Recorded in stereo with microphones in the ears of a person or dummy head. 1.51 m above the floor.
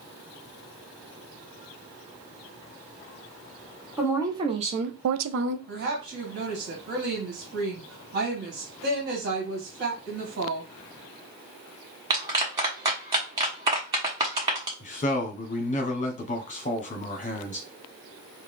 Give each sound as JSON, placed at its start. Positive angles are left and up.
{"t": 4.0, "sound": "a woman speaking", "side_deg": -15, "distance_m": 1.1}
{"t": 5.7, "sound": "a woman speaking", "side_deg": -50, "distance_m": 1.7}
{"t": 12.1, "sound": "a clap", "side_deg": -20, "distance_m": 1.3}
{"t": 14.8, "sound": "a man speaking", "side_deg": 30, "distance_m": 0.9}